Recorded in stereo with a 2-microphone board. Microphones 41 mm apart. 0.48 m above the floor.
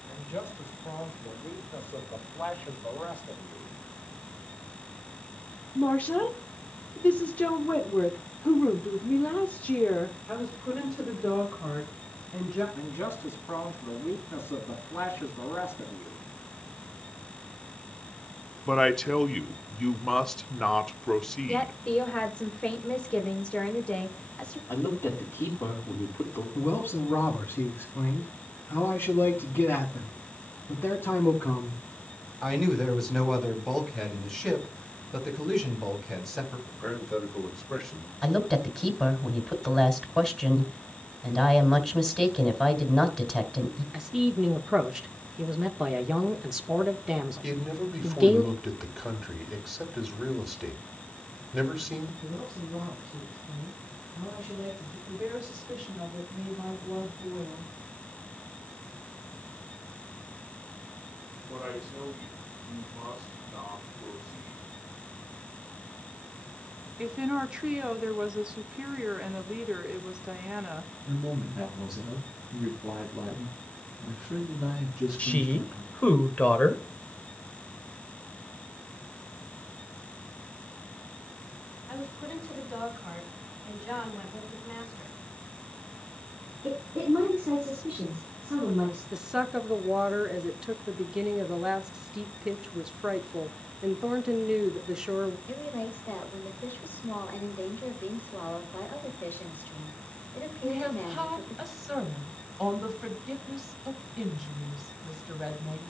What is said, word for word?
And just as prone to the weakness of the flesh as the rest of you. Marcia, this is Joan Wentworth, who roomed with me last year. I was put into the dog cart, and, ju and just as prone to the weakness of the flesh as the rest of you. But I tell you, you must not proceed. Yet Theo had some faint misgivings during the day. As I looked at the keeper when you put the whelps and robbers, he exclaimed. How I should like to get at them. But their time will come. I knew there was no other bulkhead in the ship, but the collision bulkhead separate. Parenthetical expression. I looked at the keeper when he put the last question, and I am much mistaken if I did not detect an... E As evening approached, he was met by a young and sportive damsel. He had never before Gail looked at the country except as real estate. Never seen... The whelps and robbers, he exclaimed. How I should like to get the bare suspicion of it made my blood boil. But I tell you, you must not proceed. If in our trio there was a superior and a leader, it was Diana. A moment, mademoiselle, he replied lightly. My friend and I have just... She? Who, daughter? I was put into the dog cart, and John went with his master. It, it might excite suspicions. Someone might... The suck of the water as it took the beginning of the last steep pitch was frightful, and Thornton knew that the shore... It relates that when the fish was small and in danger of being swallowed by other fish in the stream, it appeared... We have had a sermon on the forgiveness of injuries, Mister Redmayne.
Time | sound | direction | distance
0.1 | a man speaking | 70° left (ahead or behind) | 3.5 m
5.8 | a woman speaking | 40° left (ahead or behind) | 1.0 m
10.3 | a woman speaking | 5° left (ahead or behind) | 2.5 m
12.8 | a man speaking | 75° left (ahead or behind) | 3.5 m
18.7 | a woman speaking | 15° left (ahead or behind) | 0.8 m
21.5 | a woman speaking | 30° left (ahead or behind) | 1.6 m
24.7 | a woman speaking | 70° left (ahead or behind) | 3.5 m
26.6 | a man speaking | 70° left (ahead or behind) | 2.5 m
32.4 | a man speaking | 5° left (ahead or behind) | 3.5 m
36.7 | a man speaking | 5° left (ahead or behind) | 2 m
38.2 | a woman speaking | 15° left (ahead or behind) | 2.5 m
43.9 | a man speaking | 10° right (ahead or behind) | 1.0 m
47.4 | a man speaking | 10° left (ahead or behind) | 2 m
52.2 | a man speaking | 10° left (ahead or behind) | 5.5 m
55.1 | a woman speaking | 25° right (ahead or behind) | 8.5 m
61.5 | a woman speaking | 10° right (ahead or behind) | 7.5 m
67.0 | a woman speaking | 20° right (ahead or behind) | 1.1 m
71.0 | a woman speaking | 15° right (ahead or behind) | 5 m
75.2 | a woman speaking | 30° left (ahead or behind) | 1.8 m
81.9 | a woman speaking | 25° left (ahead or behind) | 4 m
86.6 | a woman speaking | 25° right (ahead or behind) | 5.5 m
89.1 | a woman speaking | 15° right (ahead or behind) | 0.9 m
95.5 | a woman speaking | 50° left (ahead or behind) | 2.5 m
100.6 | a woman speaking | 10° right (ahead or behind) | 2.5 m